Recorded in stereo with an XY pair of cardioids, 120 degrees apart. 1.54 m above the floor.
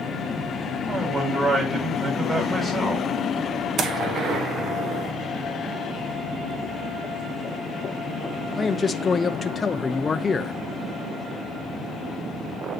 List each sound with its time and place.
0.9 s a man speaking: 15° right, 6.5 m
3.8 s a gunshot: 50° right, 1.4 m
8.6 s a man speaking: 30° left, 0.5 m